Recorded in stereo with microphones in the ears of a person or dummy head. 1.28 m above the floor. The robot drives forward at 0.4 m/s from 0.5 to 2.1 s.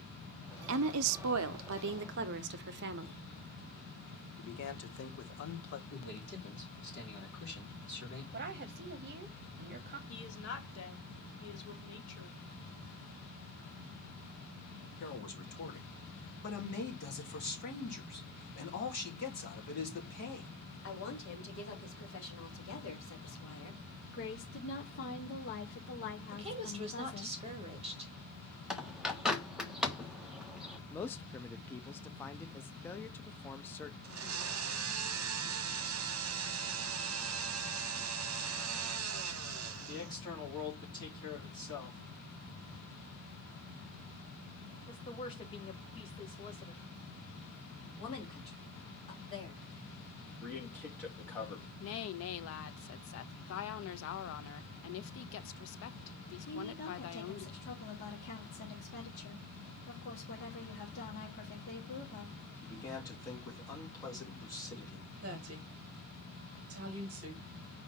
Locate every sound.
0.7 s a woman speaking: 75° right (ahead or behind), 0.6 m; by 3.2 s 55° right (ahead or behind), 0.7 m
4.4 s a man speaking: 65° left (ahead or behind), 1.0 m
5.9 s a man speaking: 60° left (ahead or behind), 3 m
8.3 s a woman speaking: 55° right (ahead or behind), 0.6 m
10.1 s a woman speaking: 85° left, 1.7 m
15.0 s a man speaking: 55° left (ahead or behind), 1.8 m
20.8 s a woman speaking: 70° left (ahead or behind), 2.5 m
24.1 s a woman speaking: 60° left (ahead or behind), 0.9 m
26.3 s a woman speaking: 30° right (ahead or behind), 1.6 m
28.7 s a bird: 5° right (ahead or behind), 1.1 m
30.9 s a man speaking: 10° left (ahead or behind), 0.5 m
34.0 s a blender: 75° right (ahead or behind), 0.8 m
39.9 s a man speaking: 25° left (ahead or behind), 3.5 m
44.9 s a woman speaking: 30° left (ahead or behind), 1.4 m
48.0 s a woman speaking: 35° left (ahead or behind), 2.5 m
50.4 s a man speaking: 10° left (ahead or behind), 2.5 m
51.8 s a woman speaking: 75° left (ahead or behind), 0.8 m
56.5 s a woman speaking: 50° left (ahead or behind), 2.0 m
62.6 s a man speaking: 20° left (ahead or behind), 2.5 m
65.2 s a woman speaking: 45° right (ahead or behind), 1.1 m